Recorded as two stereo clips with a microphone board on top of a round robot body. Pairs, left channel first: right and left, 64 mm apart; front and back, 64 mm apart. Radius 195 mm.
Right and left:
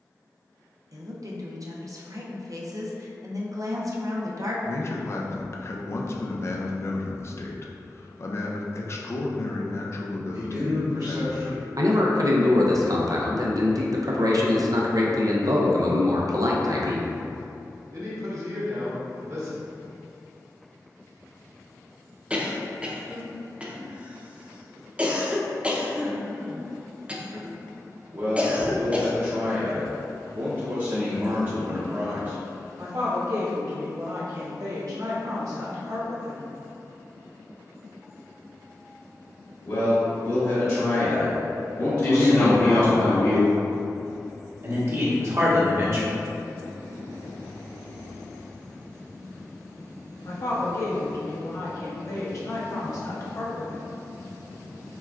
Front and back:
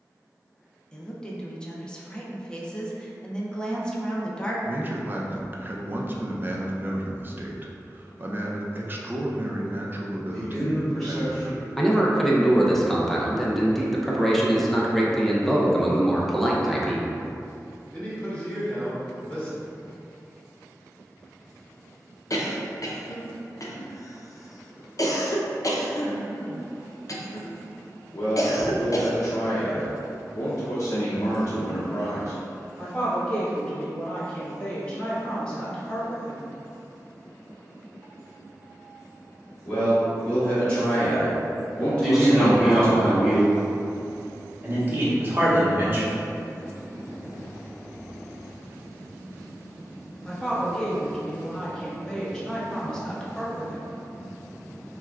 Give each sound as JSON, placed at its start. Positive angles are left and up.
{"t": 0.9, "sound": "a woman speaking", "azimuth_deg": 75, "distance_m": 0.8}
{"t": 4.7, "sound": "a man speaking", "azimuth_deg": -130, "distance_m": 0.7}
{"t": 10.3, "sound": "a man speaking", "azimuth_deg": 85, "distance_m": 1.4}
{"t": 11.8, "sound": "a man speaking", "azimuth_deg": 85, "distance_m": 0.7}
{"t": 17.9, "sound": "a man speaking", "azimuth_deg": 75, "distance_m": 2.0}
{"t": 22.3, "sound": "a cough", "azimuth_deg": 20, "distance_m": 0.7}
{"t": 28.1, "sound": "a man speaking", "azimuth_deg": 45, "distance_m": 0.8}
{"t": 32.8, "sound": "a woman speaking", "azimuth_deg": 75, "distance_m": 1.5}
{"t": 39.6, "sound": "a man speaking", "azimuth_deg": -70, "distance_m": 1.7}
{"t": 42.0, "sound": "a man speaking", "azimuth_deg": -95, "distance_m": 1.3}
{"t": 44.6, "sound": "a man speaking", "azimuth_deg": 125, "distance_m": 1.4}
{"t": 50.2, "sound": "a woman speaking", "azimuth_deg": -80, "distance_m": 1.2}